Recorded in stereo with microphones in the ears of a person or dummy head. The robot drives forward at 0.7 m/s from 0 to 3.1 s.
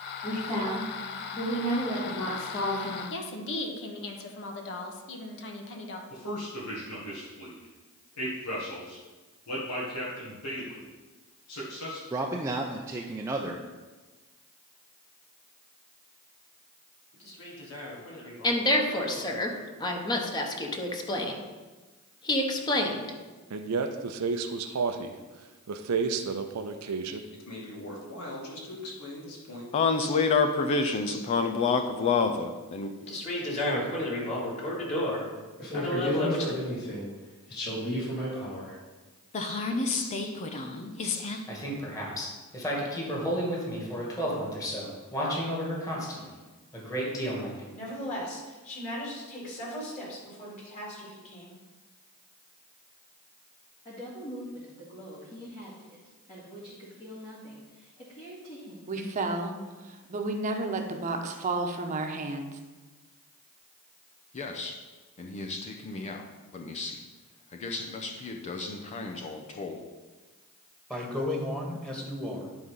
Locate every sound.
0.2 s a woman speaking: 20° left (ahead or behind), 4 m; by 3.0 s 35° left (ahead or behind), 2 m
3.1 s a woman speaking: 55° left (ahead or behind), 1.4 m
6.1 s a man speaking: 80° left, 1.9 m
12.1 s a man speaking: 15° right (ahead or behind), 0.6 m
17.1 s a man speaking: 75° left (ahead or behind), 4 m
18.4 s a woman speaking: 20° left (ahead or behind), 1.3 m
23.5 s a man speaking: 80° right, 0.7 m
27.3 s a man speaking: 80° left, 2.5 m
29.7 s a man speaking: 30° left (ahead or behind), 0.5 m
33.0 s a man speaking: 30° left (ahead or behind), 3 m
35.6 s a man speaking: 50° left (ahead or behind), 4 m
39.3 s a woman speaking: 35° left (ahead or behind), 0.8 m
41.5 s a man speaking: 15° left (ahead or behind), 2.5 m
47.7 s a woman speaking: 35° left (ahead or behind), 4 m
53.9 s a woman speaking: 25° left (ahead or behind), 2 m
58.9 s a woman speaking: 40° right (ahead or behind), 1.0 m
64.3 s a man speaking: 30° left (ahead or behind), 0.7 m
70.9 s a man speaking: centre (ahead or behind), 1.8 m